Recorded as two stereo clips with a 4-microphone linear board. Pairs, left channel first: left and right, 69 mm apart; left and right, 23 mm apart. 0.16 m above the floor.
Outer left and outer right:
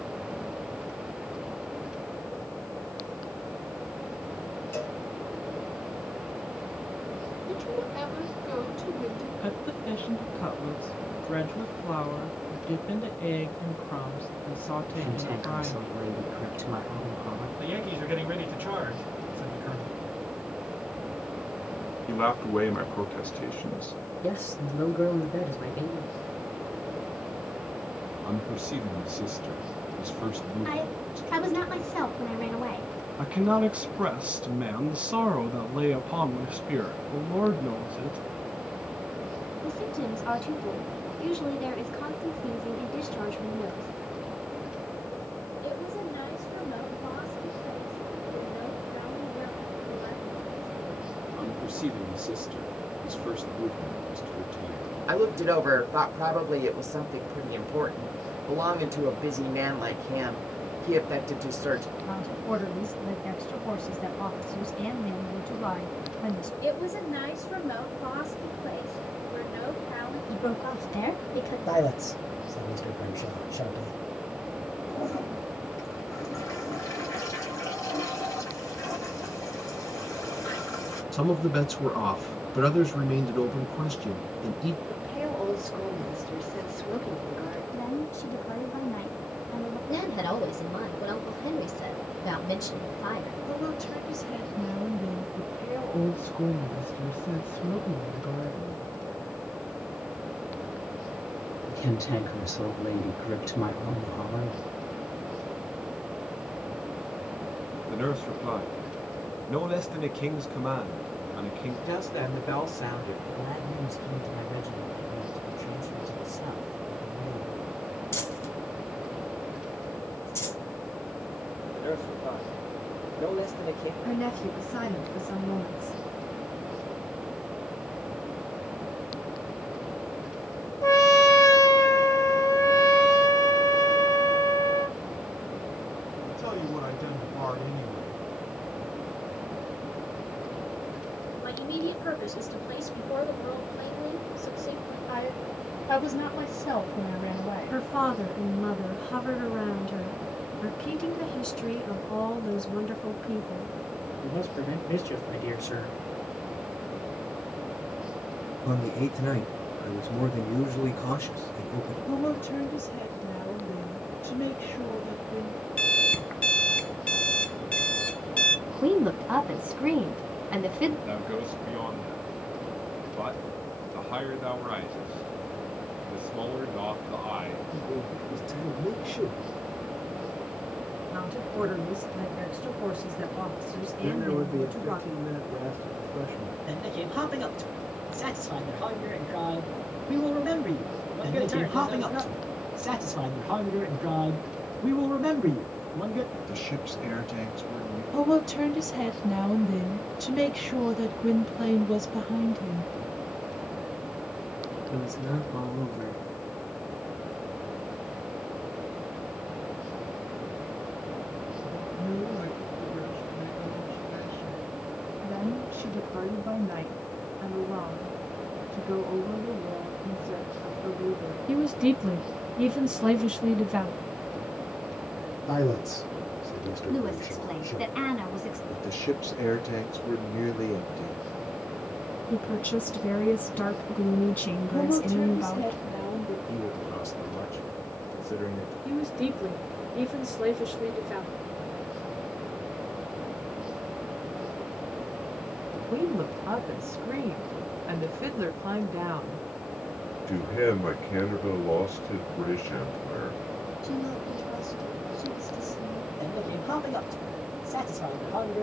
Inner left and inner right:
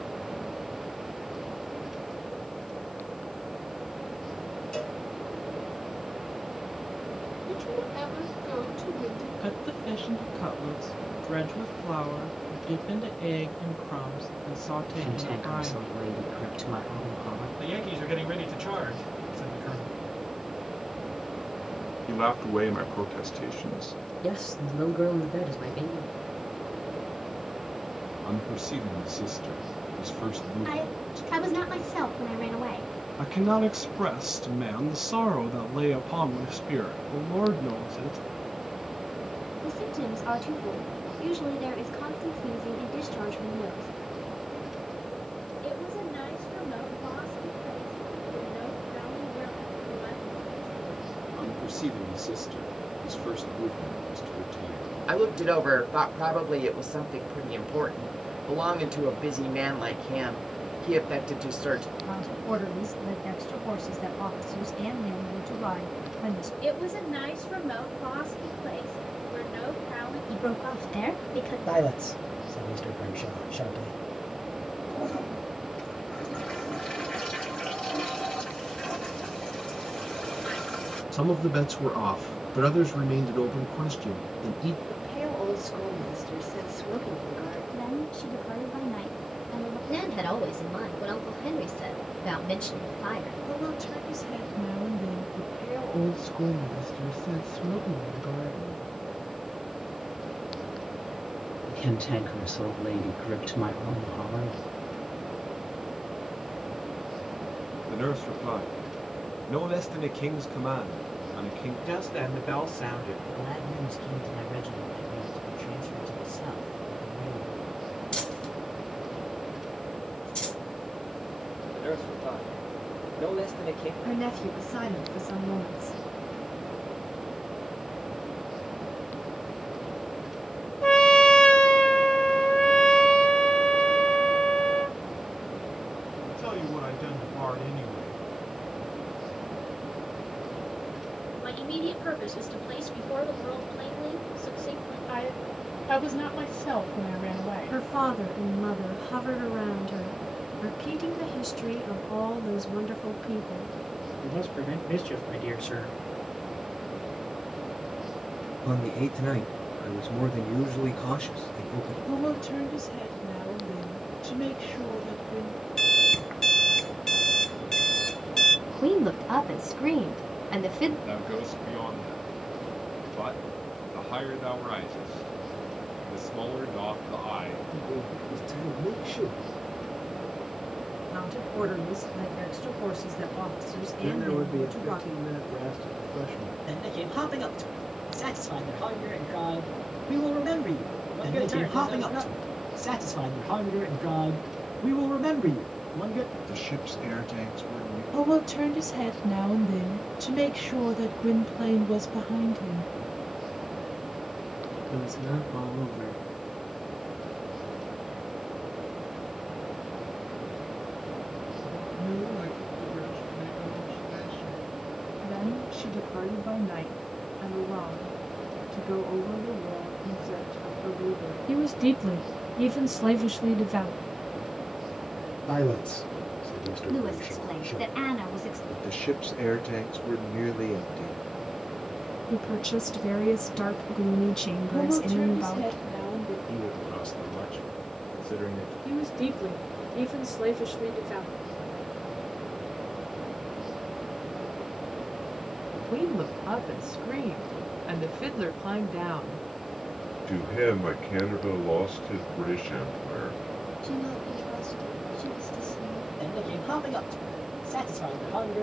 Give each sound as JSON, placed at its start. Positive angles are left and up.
{"t": 4.7, "sound": "a cowbell", "side_deg": 35, "distance_m": 1.7}
{"t": 7.5, "sound": "a woman speaking", "side_deg": 0, "distance_m": 1.5}
{"t": 9.4, "sound": "a woman speaking", "side_deg": 25, "distance_m": 1.0}
{"t": 14.9, "sound": "a woman speaking", "side_deg": -35, "distance_m": 1.4}
{"t": 17.6, "sound": "a man speaking", "side_deg": -25, "distance_m": 1.9}
{"t": 22.1, "sound": "a man speaking", "side_deg": 20, "distance_m": 1.3}
{"t": 24.2, "sound": "a man speaking", "side_deg": 30, "distance_m": 1.8}
{"t": 28.2, "sound": "a man speaking", "side_deg": -15, "distance_m": 1.4}
{"t": 30.6, "sound": "a woman speaking", "side_deg": 15, "distance_m": 1.9}
{"t": 33.2, "sound": "a man speaking", "side_deg": -20, "distance_m": 1.0}
{"t": 39.6, "sound": "a woman speaking", "side_deg": 10, "distance_m": 1.2}
{"t": 45.6, "sound": "a woman speaking", "side_deg": 60, "distance_m": 2.5}
{"t": 51.4, "sound": "a man speaking", "side_deg": -15, "distance_m": 2.5}
{"t": 55.1, "sound": "a woman speaking", "side_deg": -45, "distance_m": 1.5}
{"t": 62.0, "sound": "a woman speaking", "side_deg": 15, "distance_m": 1.0}
{"t": 66.6, "sound": "a woman speaking", "side_deg": 50, "distance_m": 3.0}
{"t": 70.3, "sound": "a woman speaking", "side_deg": 60, "distance_m": 2.0}
{"t": 71.7, "sound": "a man speaking", "side_deg": 60, "distance_m": 3.0}
{"t": 74.9, "sound": "a toilet flushing", "side_deg": 55, "distance_m": 3.0}
{"t": 81.1, "sound": "a man speaking", "side_deg": 5, "distance_m": 1.6}
{"t": 84.9, "sound": "a woman speaking", "side_deg": 0, "distance_m": 2.5}
{"t": 87.7, "sound": "a woman speaking", "side_deg": 40, "distance_m": 1.4}
{"t": 89.9, "sound": "a woman speaking", "side_deg": 65, "distance_m": 3.0}
{"t": 93.5, "sound": "a woman speaking", "side_deg": 10, "distance_m": 1.5}
{"t": 95.4, "sound": "a woman speaking", "side_deg": 30, "distance_m": 1.2}
{"t": 101.7, "sound": "a woman speaking", "side_deg": 60, "distance_m": 3.0}
{"t": 107.9, "sound": "a man speaking", "side_deg": -10, "distance_m": 1.0}
{"t": 111.8, "sound": "a woman speaking", "side_deg": 60, "distance_m": 3.5}
{"t": 113.3, "sound": "a man speaking", "side_deg": 55, "distance_m": 3.5}
{"t": 118.1, "sound": "crumpling", "side_deg": 45, "distance_m": 3.0}
{"t": 121.7, "sound": "a man speaking", "side_deg": 55, "distance_m": 3.0}
{"t": 124.0, "sound": "a woman speaking", "side_deg": 20, "distance_m": 2.0}
{"t": 130.8, "sound": "a trumpet", "side_deg": 60, "distance_m": 0.9}
{"t": 136.2, "sound": "a man speaking", "side_deg": 60, "distance_m": 3.5}
{"t": 141.4, "sound": "a woman speaking", "side_deg": 50, "distance_m": 2.5}
{"t": 145.1, "sound": "a woman speaking", "side_deg": 60, "distance_m": 3.0}
{"t": 147.7, "sound": "a woman speaking", "side_deg": 15, "distance_m": 1.5}
{"t": 154.2, "sound": "a man speaking", "side_deg": 50, "distance_m": 3.0}
{"t": 158.7, "sound": "a man speaking", "side_deg": 45, "distance_m": 1.8}
{"t": 162.1, "sound": "a woman speaking", "side_deg": 35, "distance_m": 2.0}
{"t": 165.8, "sound": "an alarm clock", "side_deg": 15, "distance_m": 0.5}
{"t": 168.7, "sound": "a woman speaking", "side_deg": -20, "distance_m": 1.3}
{"t": 171.1, "sound": "a man speaking", "side_deg": -20, "distance_m": 1.0}
{"t": 177.7, "sound": "a man speaking", "side_deg": 0, "distance_m": 2.0}
{"t": 181.1, "sound": "a woman speaking", "side_deg": -20, "distance_m": 2.0}
{"t": 184.0, "sound": "a man speaking", "side_deg": -40, "distance_m": 1.9}
{"t": 186.7, "sound": "a man speaking", "side_deg": -5, "distance_m": 2.5}
{"t": 191.2, "sound": "a man speaking", "side_deg": -15, "distance_m": 1.9}
{"t": 196.3, "sound": "a man speaking", "side_deg": 5, "distance_m": 1.4}
{"t": 198.1, "sound": "a woman speaking", "side_deg": 0, "distance_m": 1.0}
{"t": 204.9, "sound": "a man speaking", "side_deg": 0, "distance_m": 1.6}
{"t": 211.6, "sound": "a man speaking", "side_deg": 40, "distance_m": 3.0}
{"t": 215.2, "sound": "a woman speaking", "side_deg": -30, "distance_m": 1.4}
{"t": 221.5, "sound": "a woman speaking", "side_deg": -15, "distance_m": 1.0}
{"t": 225.5, "sound": "a man speaking", "side_deg": 60, "distance_m": 3.0}
{"t": 226.9, "sound": "a woman speaking", "side_deg": -10, "distance_m": 1.5}
{"t": 228.7, "sound": "a man speaking", "side_deg": 60, "distance_m": 2.5}
{"t": 232.3, "sound": "a woman speaking", "side_deg": 25, "distance_m": 1.3}
{"t": 234.7, "sound": "a woman speaking", "side_deg": 55, "distance_m": 2.5}
{"t": 236.5, "sound": "a man speaking", "side_deg": 45, "distance_m": 1.9}
{"t": 238.8, "sound": "a woman speaking", "side_deg": -5, "distance_m": 2.0}
{"t": 245.7, "sound": "a woman speaking", "side_deg": -40, "distance_m": 1.3}
{"t": 250.3, "sound": "a man speaking", "side_deg": 50, "distance_m": 3.0}
{"t": 253.8, "sound": "a woman speaking", "side_deg": 60, "distance_m": 3.0}
{"t": 256.2, "sound": "a man speaking", "side_deg": 60, "distance_m": 3.0}